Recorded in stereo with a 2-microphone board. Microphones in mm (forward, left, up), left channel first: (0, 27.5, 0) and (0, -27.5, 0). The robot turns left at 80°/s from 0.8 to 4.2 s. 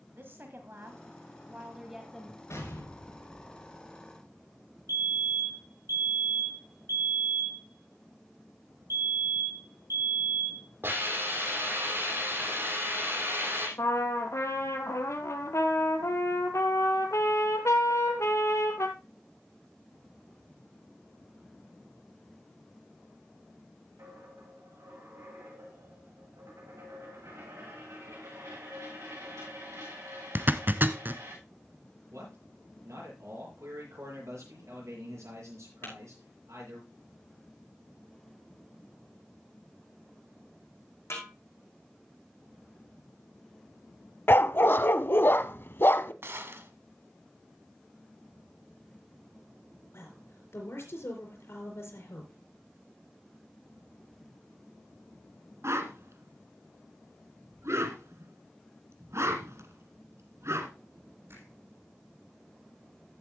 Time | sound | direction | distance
0.2 | a woman speaking | 75° right | 1.4 m
2.5 | an explosion | 75° left | 4.5 m
4.9 | a fire alarm | 60° right (ahead or behind) | 5 m
10.8 | a hiss | 50° right (ahead or behind) | 7 m
13.8 | a trumpet | 70° left (ahead or behind) | 1.6 m
24.0 | a dropped coin | 85° right | 8.5 m
30.4 | a zipper | 40° right (ahead or behind) | 0.8 m
32.1 | a man speaking | 80° right | 8 m
35.8 | tapping | 55° left (ahead or behind) | 7 m
41.1 | a snare drum | 65° left (ahead or behind) | 4.5 m
44.3 | a dog barking | 45° left (ahead or behind) | 0.5 m
46.2 | a gunshot | 50° right (ahead or behind) | 1.3 m
49.9 | a woman speaking | 55° left (ahead or behind) | 4.5 m
55.6 | a whoosh | 65° right (ahead or behind) | 1.4 m
61.3 | a finger snap | 55° right (ahead or behind) | 8.5 m